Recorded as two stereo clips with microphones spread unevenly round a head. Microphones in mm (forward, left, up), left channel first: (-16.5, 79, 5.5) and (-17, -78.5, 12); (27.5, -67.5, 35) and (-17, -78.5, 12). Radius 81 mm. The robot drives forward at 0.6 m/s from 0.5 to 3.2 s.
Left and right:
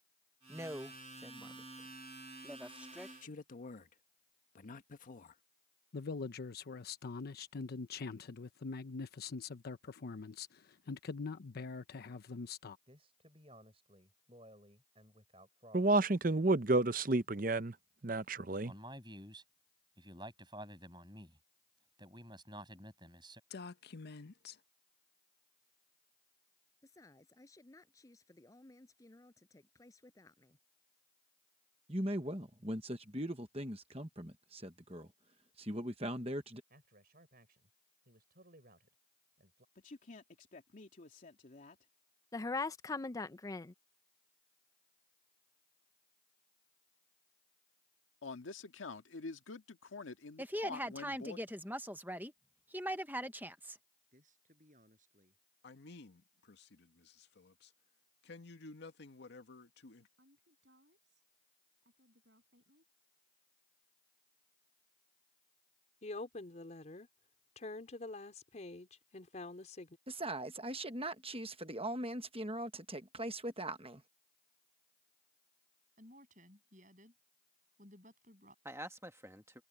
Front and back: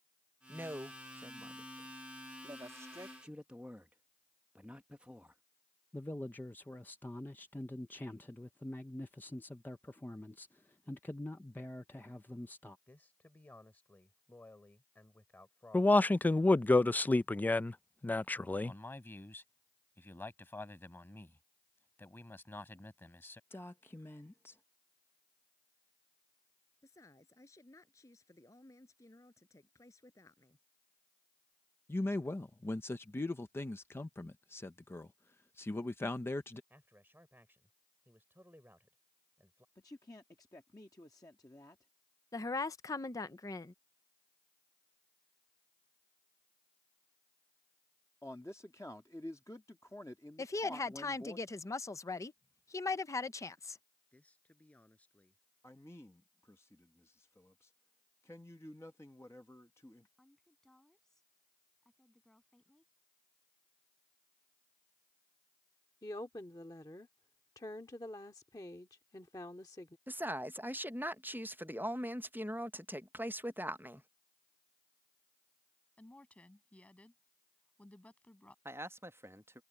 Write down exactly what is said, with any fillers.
No, said Marmaduke. Let us stretch. Shoot at the word, but not before. The villagers were astonished and enchanted with the magnificence of their performance, and could not bear to have them stop. This to be honestly, loyally, and without fraud. But Washington would go to sleep again, naturally. On my views, if you like to father them on me, that we must not admit them as document. Besides, I should not choose for the old man's funeral to take place without me. You may well, when such beautiful things come from it, said the girl. See what we found there today? After a sharp action, he was totally routed. And but you can't expect me to assent to that. The harassed commandant grinned. On this account, it is good to corn it in the If he had had time to get his muscles ready, he might have had a chance. This to be honestly. I mean, proceeded Missus Phillips, can you do nothing whatever to... Hundred dollars? Echoed the girl faintly. He opened the letter, turned to the last page, and found the signature. Besides, I should not choose for the old man's funeral to take place without me. And Morton, he added, when the butler brought... I asked my friend to...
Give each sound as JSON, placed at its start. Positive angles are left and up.
{"t": 0.5, "sound": "a woman speaking", "azimuth_deg": -165}
{"t": 3.2, "sound": "a man speaking", "azimuth_deg": 125}
{"t": 5.9, "sound": "a man speaking", "azimuth_deg": 90}
{"t": 12.9, "sound": "a man speaking", "azimuth_deg": -30}
{"t": 15.7, "sound": "a man speaking", "azimuth_deg": -50}
{"t": 18.7, "sound": "a man speaking", "azimuth_deg": -25}
{"t": 23.5, "sound": "a woman speaking", "azimuth_deg": 85}
{"t": 26.8, "sound": "a woman speaking", "azimuth_deg": 15}
{"t": 31.9, "sound": "a man speaking", "azimuth_deg": -35}
{"t": 36.7, "sound": "a man speaking", "azimuth_deg": -120}
{"t": 39.8, "sound": "a man speaking", "azimuth_deg": 45}
{"t": 42.3, "sound": "a woman speaking", "azimuth_deg": 25}
{"t": 48.2, "sound": "a man speaking", "azimuth_deg": 80}
{"t": 50.4, "sound": "a woman speaking", "azimuth_deg": -10}
{"t": 54.1, "sound": "a man speaking", "azimuth_deg": -45}
{"t": 55.6, "sound": "a man speaking", "azimuth_deg": 80}
{"t": 60.2, "sound": "a woman speaking", "azimuth_deg": -65}
{"t": 66.0, "sound": "a woman speaking", "azimuth_deg": 40}
{"t": 70.1, "sound": "a woman speaking", "azimuth_deg": -145}
{"t": 76.0, "sound": "a woman speaking", "azimuth_deg": -45}
{"t": 78.7, "sound": "a man speaking", "azimuth_deg": -165}